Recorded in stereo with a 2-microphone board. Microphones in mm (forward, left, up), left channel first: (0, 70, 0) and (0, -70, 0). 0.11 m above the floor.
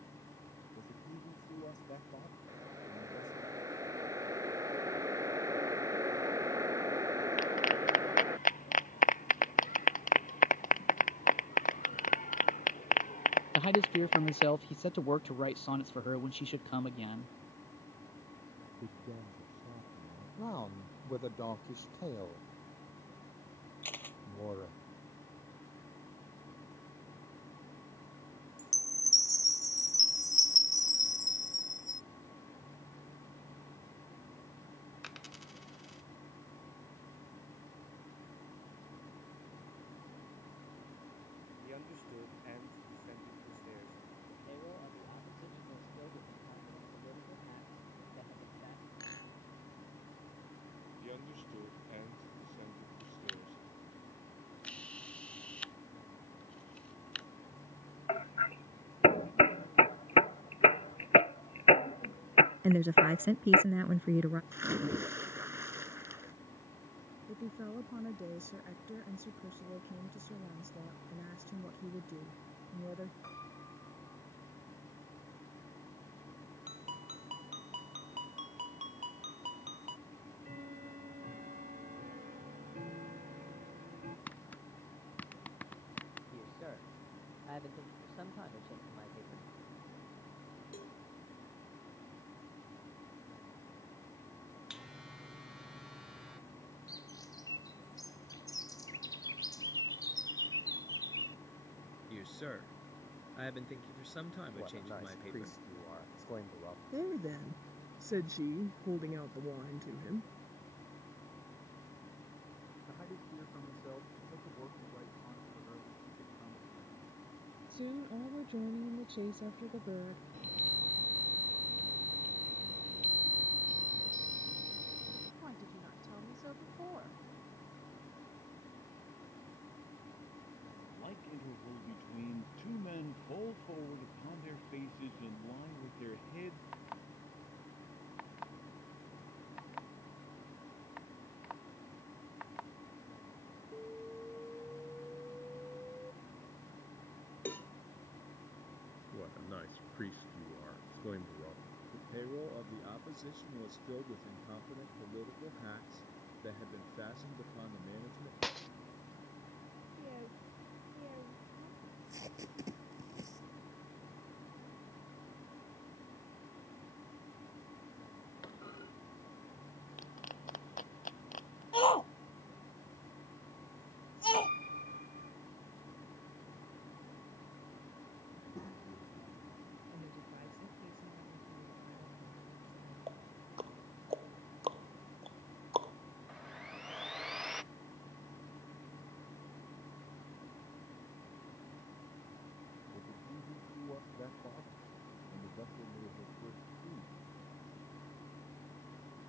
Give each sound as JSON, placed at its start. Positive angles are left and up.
{"t": 0.8, "sound": "a man speaking", "side_deg": 65}
{"t": 2.5, "sound": "a whoosh", "side_deg": -25}
{"t": 7.4, "sound": "a clap", "side_deg": 70}
{"t": 13.5, "sound": "a man speaking", "side_deg": 45}
{"t": 18.8, "sound": "a man speaking", "side_deg": -60}
{"t": 20.4, "sound": "a man speaking", "side_deg": 25}
{"t": 23.8, "sound": "a camera shutter", "side_deg": 15}
{"t": 28.6, "sound": "a chime", "side_deg": 25}
{"t": 35.0, "sound": "a dropped coin", "side_deg": 0}
{"t": 41.6, "sound": "a man speaking", "side_deg": -80}
{"t": 44.3, "sound": "a man speaking", "side_deg": 65}
{"t": 49.0, "sound": "a rattle", "side_deg": 25}
{"t": 51.0, "sound": "a man speaking", "side_deg": -60}
{"t": 53.0, "sound": "a camera shutter", "side_deg": 10}
{"t": 58.1, "sound": "hammering", "side_deg": 50}
{"t": 62.6, "sound": "a woman speaking", "side_deg": -15}
{"t": 64.5, "sound": "a splash", "side_deg": -20}
{"t": 67.3, "sound": "a woman speaking", "side_deg": -20}
{"t": 73.2, "sound": "a piano", "side_deg": 20}
{"t": 76.7, "sound": "a ringtone", "side_deg": -60}
{"t": 80.1, "sound": "ticking", "side_deg": -75}
{"t": 84.3, "sound": "tapping", "side_deg": 10}
{"t": 86.3, "sound": "a man speaking", "side_deg": -5}
{"t": 90.7, "sound": "a cowbell", "side_deg": 80}
{"t": 94.7, "sound": "a buzzer", "side_deg": -5}
{"t": 96.9, "sound": "a bird", "side_deg": 25}
{"t": 102.1, "sound": "a man speaking", "side_deg": 0}
{"t": 104.5, "sound": "a man speaking", "side_deg": 20}
{"t": 106.9, "sound": "a woman speaking", "side_deg": -25}
{"t": 112.9, "sound": "a man speaking", "side_deg": 10}
{"t": 117.7, "sound": "a woman speaking", "side_deg": -40}
{"t": 120.3, "sound": "a chime", "side_deg": -60}
{"t": 125.4, "sound": "a woman speaking", "side_deg": -25}
{"t": 130.7, "sound": "a man speaking", "side_deg": 70}
{"t": 136.7, "sound": "an alarm clock", "side_deg": -10}
{"t": 143.7, "sound": "an alarm", "side_deg": 0}
{"t": 147.4, "sound": "a cowbell", "side_deg": 15}
{"t": 149.1, "sound": "a man speaking", "side_deg": 15}
{"t": 151.9, "sound": "a man speaking", "side_deg": -30}
{"t": 158.4, "sound": "breaking glass", "side_deg": 0}
{"t": 160.0, "sound": "a woman speaking", "side_deg": -60}
{"t": 161.8, "sound": "tape being pulled", "side_deg": -25}
{"t": 168.4, "sound": "a clunk", "side_deg": 30}
{"t": 170.0, "sound": "a clap", "side_deg": 70}
{"t": 171.7, "sound": "a shout", "side_deg": 40}
{"t": 174.3, "sound": "a piano", "side_deg": -70}
{"t": 178.3, "sound": "a child speaking", "side_deg": 20}
{"t": 179.9, "sound": "a woman speaking", "side_deg": -80}
{"t": 183.1, "sound": "ticking", "side_deg": -45}
{"t": 186.3, "sound": "sawing", "side_deg": -5}
{"t": 192.9, "sound": "a man speaking", "side_deg": 25}